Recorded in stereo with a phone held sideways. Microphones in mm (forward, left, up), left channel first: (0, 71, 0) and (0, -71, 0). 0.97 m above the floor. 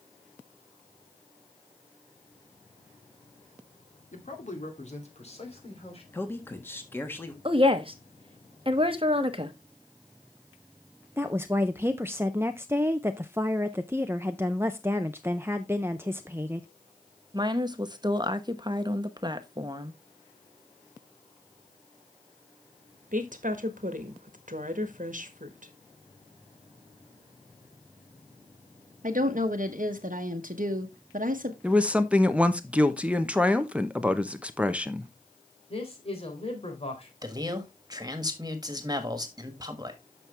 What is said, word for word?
It probably represents precisely how she... Toby could scarcely... Oh, yes. And where's Veronica? That was why the paper said next day that the fire at the theater had done less damage than had been anticipated. Miners was still occupied on the platform. Baked batter pudding with dried or fresh fruit. I don't know what it is that I am to do, but I suppose... There was something at once guilty and triumphant about his expression. This is a LibriVox. DeLille transmutes his metals in public.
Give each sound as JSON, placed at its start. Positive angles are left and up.
{"t": 4.1, "sound": "a man speaking", "side_deg": 60, "distance_m": 2.5}
{"t": 6.1, "sound": "a man speaking", "side_deg": 15, "distance_m": 1.6}
{"t": 7.5, "sound": "a woman speaking", "side_deg": -40, "distance_m": 1.2}
{"t": 11.2, "sound": "a woman speaking", "side_deg": -15, "distance_m": 0.5}
{"t": 17.3, "sound": "a woman speaking", "side_deg": -30, "distance_m": 1.0}
{"t": 23.1, "sound": "a woman speaking", "side_deg": -65, "distance_m": 1.4}
{"t": 29.0, "sound": "a woman speaking", "side_deg": -65, "distance_m": 1.0}
{"t": 31.6, "sound": "a woman speaking", "side_deg": -10, "distance_m": 0.8}
{"t": 35.7, "sound": "a man speaking", "side_deg": 45, "distance_m": 3.5}
{"t": 37.2, "sound": "a man speaking", "side_deg": -25, "distance_m": 1.7}